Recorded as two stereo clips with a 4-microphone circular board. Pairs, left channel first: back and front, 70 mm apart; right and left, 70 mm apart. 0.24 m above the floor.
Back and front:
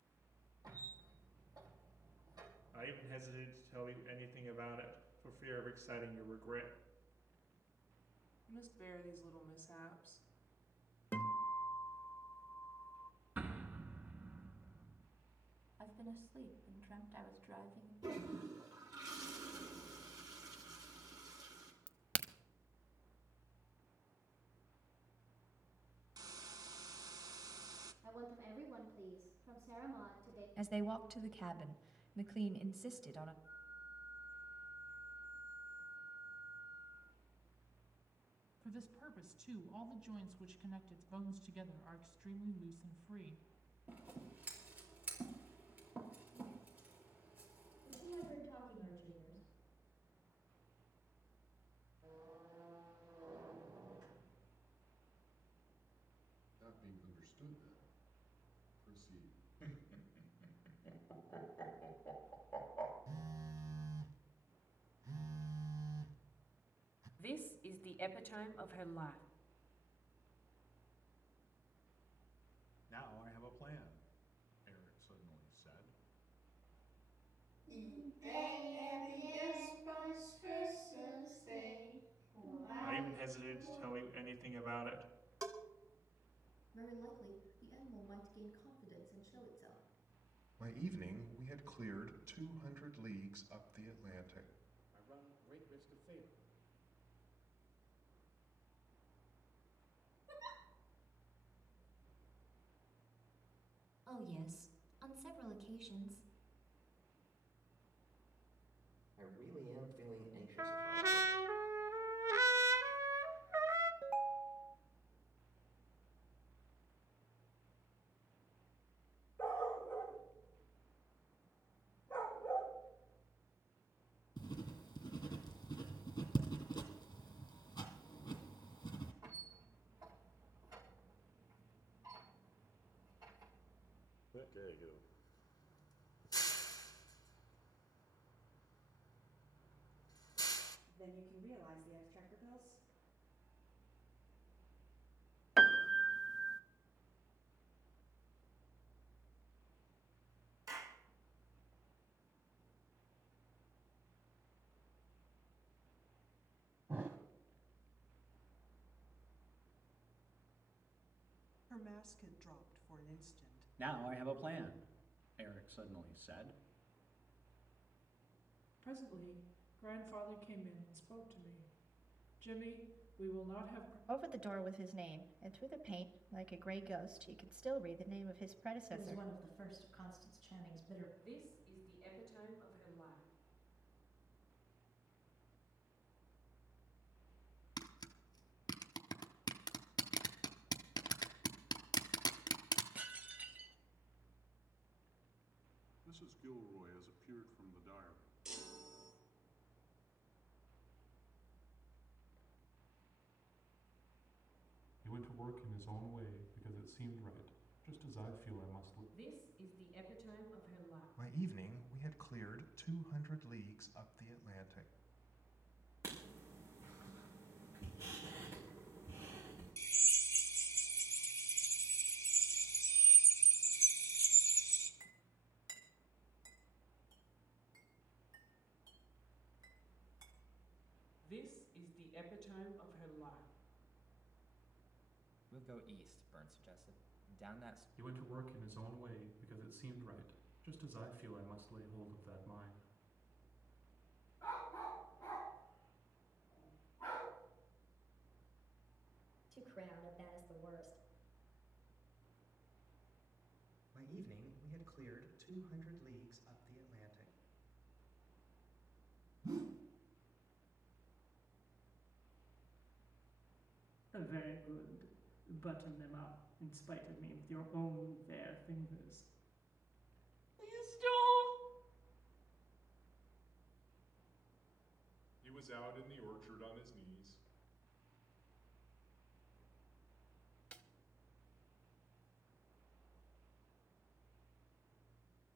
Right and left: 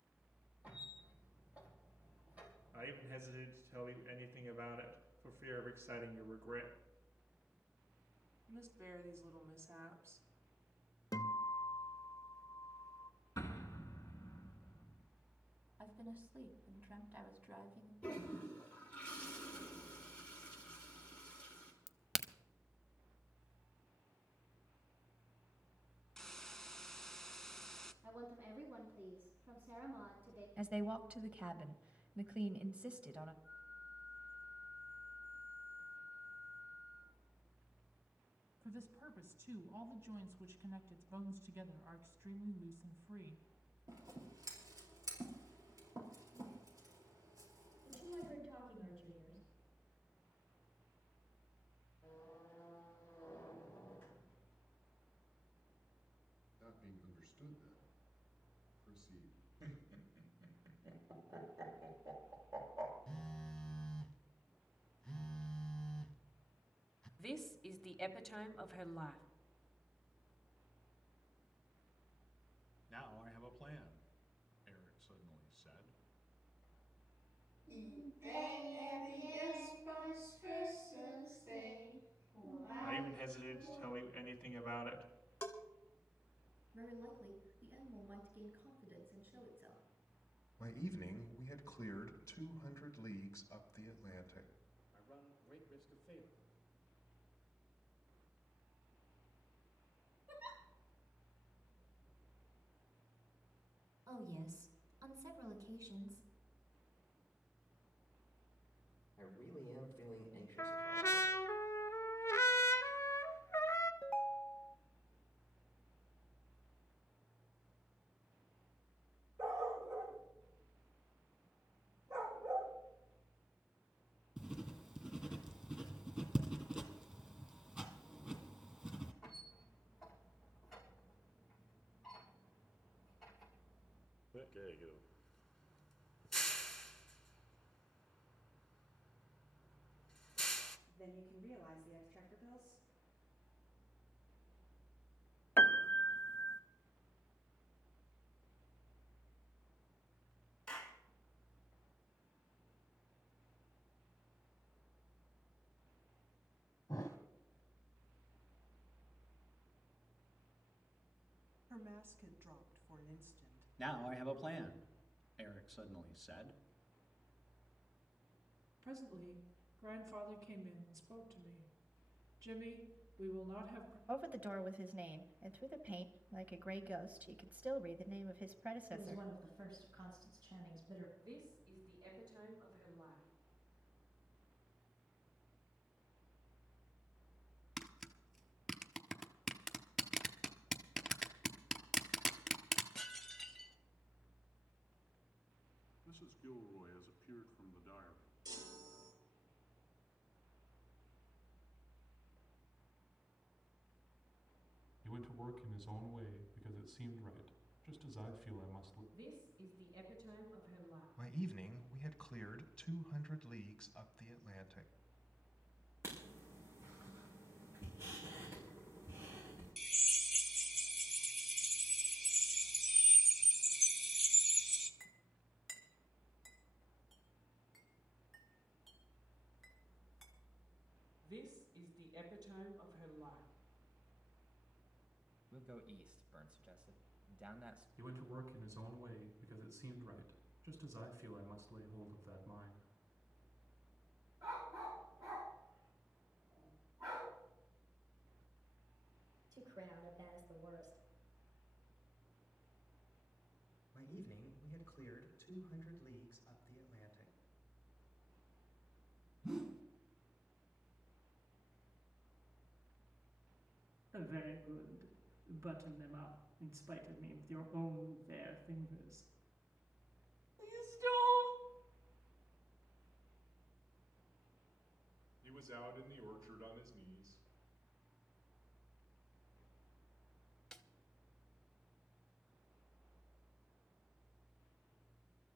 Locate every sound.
0.6 s a squeak: 20° left, 4 m
2.7 s a man speaking: 40° left, 3 m
8.5 s a woman speaking: 125° left, 2 m
11.1 s a guitar: 115° right, 0.8 m
13.4 s an explosion: 55° right, 2 m
15.8 s a woman speaking: 40° left, 2.0 m
18.0 s a toilet flushing: 20° right, 5 m
21.9 s a crack: 170° left, 0.5 m
26.2 s a hiss: 5° right, 0.7 m
28.0 s a woman speaking: 40° left, 2.5 m
30.6 s a woman speaking: 85° left, 1.0 m
33.4 s a flute: 30° left, 2.0 m
38.6 s a woman speaking: 75° left, 1.4 m
43.9 s scissors: 65° left, 4.5 m
47.9 s a woman speaking: 130° left, 5.5 m
52.0 s a squeak: 25° right, 5.5 m
56.6 s a man speaking: 10° left, 5 m
59.6 s laughter: 115° left, 6 m
63.1 s a phone buzzing: 10° right, 0.8 m
67.2 s a woman speaking: 170° right, 1.2 m
72.9 s a man speaking: straight behind, 1.4 m
77.7 s singing: 40° left, 7 m
82.8 s a man speaking: 20° right, 2.5 m
85.4 s a bell: 35° right, 1.7 m
86.7 s a woman speaking: 145° left, 6 m
90.6 s a man speaking: 45° right, 3 m
94.9 s a man speaking: 5° right, 6.5 m
100.3 s a giggle: 30° left, 4 m
104.1 s a woman speaking: 85° left, 3 m
109.2 s a man speaking: 25° right, 6.5 m
110.6 s a trumpet: 40° right, 0.7 m
114.0 s a ringtone: 40° right, 0.6 m
119.4 s a dog barking: 115° left, 5 m
124.4 s writing: 165° left, 1.9 m
129.2 s a squeak: straight ahead, 6.5 m
134.3 s a rattle: 175° right, 1.0 m
140.9 s a woman speaking: 10° left, 4 m
145.6 s a piano: 85° right, 0.5 m
150.7 s a clap: 15° right, 2.5 m
156.9 s a thud: 55° right, 2.5 m
161.7 s a woman speaking: 105° left, 1.7 m
163.8 s a man speaking: straight ahead, 1.6 m
168.8 s a woman speaking: 120° left, 4 m
174.1 s a woman speaking: 55° left, 1.2 m
178.9 s a woman speaking: 90° left, 9 m
181.2 s a woman speaking: 95° left, 9.5 m
187.8 s tapping: 175° right, 0.8 m
192.9 s dishes clattering: 15° right, 0.9 m
196.1 s a man speaking: 30° right, 2.5 m
198.4 s a chime: 80° left, 3.5 m
205.0 s a man speaking: 170° left, 1.9 m
209.1 s a woman speaking: 95° left, 6 m
211.2 s a man speaking: 160° right, 1.2 m
216.0 s writing: 40° left, 4.5 m
219.8 s a drill: 175° left, 1.0 m
225.0 s a clink: straight ahead, 2.5 m
231.2 s a woman speaking: 100° left, 6 m
235.5 s a man speaking: 70° left, 1.0 m
238.0 s a man speaking: 55° left, 3 m
244.4 s a dog barking: 120° left, 8.5 m
249.5 s a woman speaking: 85° left, 5.5 m
253.9 s a man speaking: 40° right, 3.5 m
259.4 s a whoosh: 10° left, 1.3 m
264.1 s a woman speaking: 130° left, 2.5 m
270.6 s crying: 75° left, 1.9 m
275.4 s a man speaking: 100° left, 3.5 m
280.7 s a snare drum: 155° right, 0.9 m